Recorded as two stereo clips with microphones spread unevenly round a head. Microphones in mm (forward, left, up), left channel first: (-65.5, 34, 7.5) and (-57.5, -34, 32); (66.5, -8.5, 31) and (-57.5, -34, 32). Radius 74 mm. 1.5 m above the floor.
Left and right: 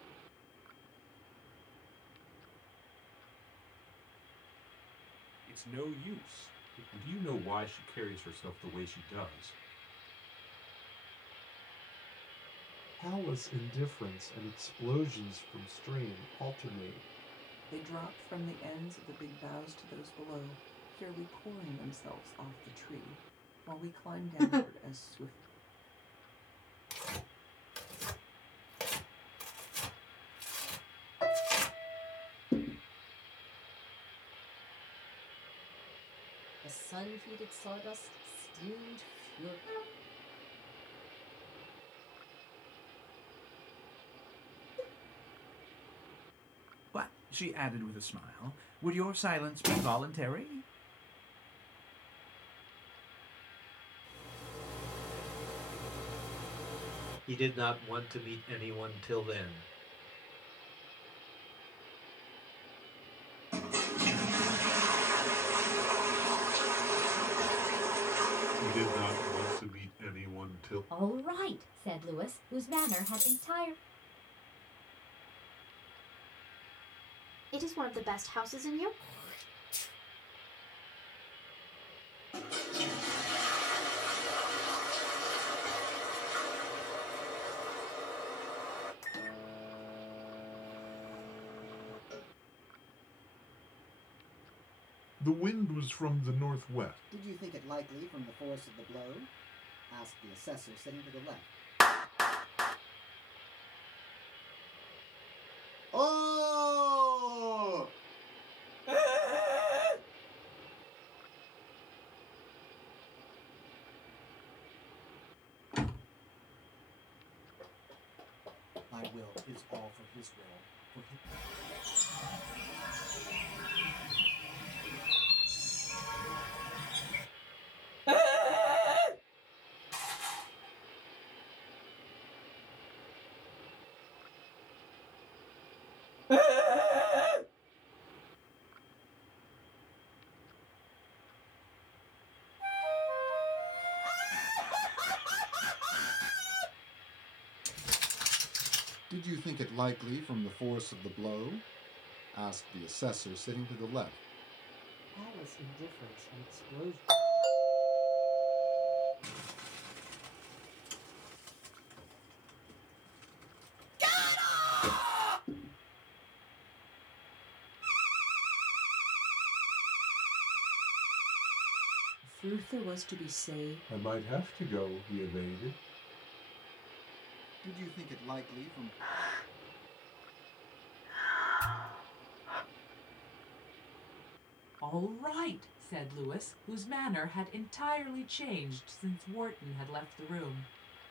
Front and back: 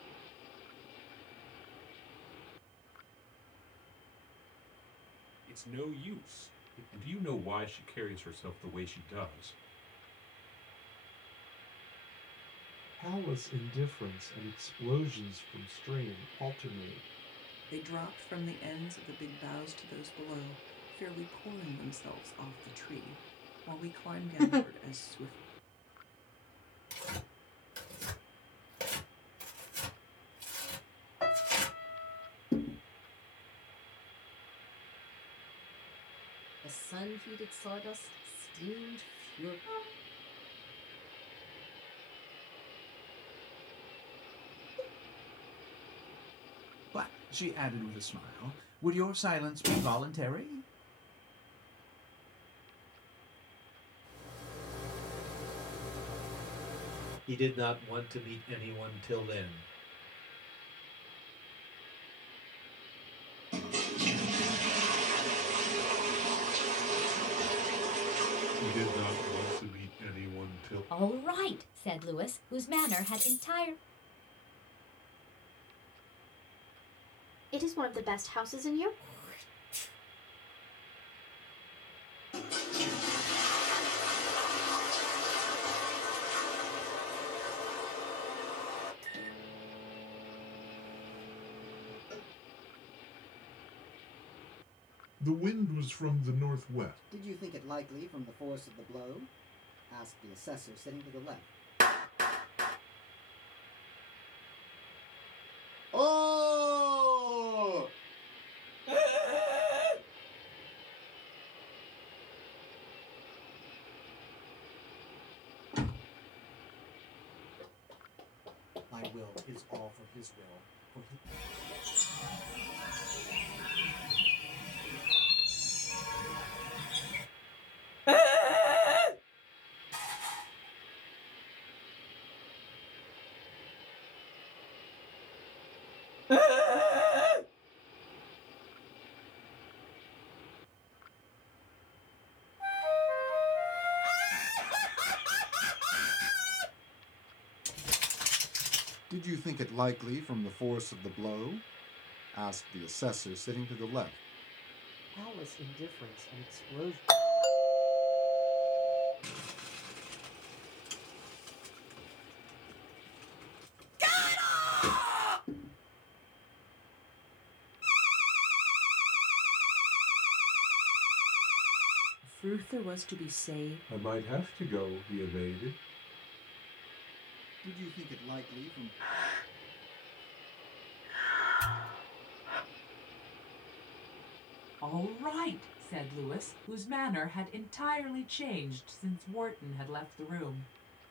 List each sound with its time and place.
5.5 s a man speaking: 160° right, 0.7 m; by 6.8 s 70° right, 0.6 m
6.9 s a man speaking: 105° left, 1.2 m
13.0 s a man speaking: 135° left, 0.8 m
17.7 s a woman speaking: 35° left, 0.7 m
24.4 s a giggle: 80° left, 0.5 m
26.9 s tearing paper: 165° right, 1.3 m
31.2 s a piano: 110° left, 1.6 m
32.5 s a thud: 45° left, 0.9 m
36.6 s a woman speaking: 90° right, 1.0 m
39.6 s a flute: 120° left, 1.6 m
44.8 s a cowbell: 165° left, 0.7 m
46.9 s a man speaking: 115° right, 0.6 m
49.6 s a door slam: 150° right, 1.3 m
54.0 s a rattle: 160° right, 1.4 m
57.3 s a man speaking: 150° right, 1.0 m
63.5 s a toilet flushing: 145° right, 0.5 m
68.6 s a man speaking: 145° right, 1.0 m
70.9 s a woman speaking: 35° right, 0.7 m
72.7 s keys jangling: 120° left, 0.8 m
77.5 s a woman speaking: 105° right, 0.9 m
79.0 s throat clearing: 120° left, 0.6 m
82.3 s a toilet flushing: 5° left, 1.1 m
89.0 s a microwave: 150° left, 0.5 m
92.1 s a cowbell: 50° right, 1.4 m
95.2 s a man speaking: 170° left, 0.8 m
97.1 s a man speaking: 105° right, 0.8 m
101.8 s a clap: 160° right, 0.5 m
105.9 s a shout: 120° right, 0.8 m
108.9 s a scream: 130° right, 1.0 m
115.7 s a door slam: 145° right, 0.7 m
117.6 s running footsteps: 50° left, 1.7 m; by 119.9 s 170° right, 1.6 m
118.9 s a man speaking: 110° right, 1.1 m
121.2 s a bird: 70° left, 1.0 m
128.1 s a scream: 65° right, 0.6 m
129.9 s dishes clattering: 160° right, 1.1 m
136.3 s a scream: 105° right, 0.6 m
142.6 s a flute: 90° right, 1.0 m
144.0 s laughter: 25° left, 1.2 m
147.7 s crumpling: 85° left, 1.5 m
149.1 s a man speaking: 100° right, 0.5 m
155.1 s a man speaking: 75° right, 0.5 m
157.1 s a doorbell: 45° right, 0.6 m
159.2 s crumpling: 85° right, 1.6 m
164.0 s a shout: 100° right, 0.7 m
165.5 s a thud: 55° left, 0.9 m
167.8 s an alarm: 15° right, 0.6 m
172.2 s a woman speaking: 90° right, 0.6 m
173.9 s a man speaking: 100° left, 1.3 m
177.6 s a man speaking: 160° right, 1.4 m
179.0 s breathing: 40° left, 1.0 m
181.6 s a pop: 80° right, 1.3 m
184.8 s a woman speaking: 90° left, 1.2 m